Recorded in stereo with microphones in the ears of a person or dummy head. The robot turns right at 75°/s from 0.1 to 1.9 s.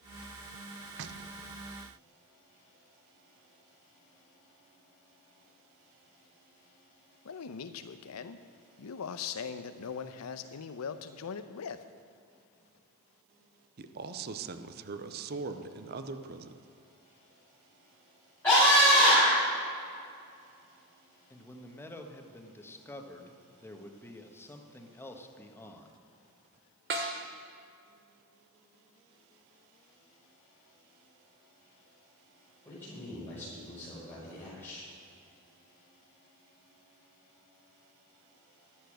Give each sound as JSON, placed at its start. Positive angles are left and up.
{"t": 1.0, "sound": "knocking", "azimuth_deg": -75, "distance_m": 0.7}
{"t": 7.2, "sound": "a man speaking", "side_deg": 80, "distance_m": 0.8}
{"t": 13.8, "sound": "a man speaking", "side_deg": -50, "distance_m": 0.8}
{"t": 18.4, "sound": "a scream", "side_deg": 10, "distance_m": 6.0}
{"t": 21.3, "sound": "a man speaking", "side_deg": 15, "distance_m": 1.3}
{"t": 26.9, "sound": "a snare drum", "side_deg": -35, "distance_m": 1.1}
{"t": 32.6, "sound": "a man speaking", "side_deg": 10, "distance_m": 6.0}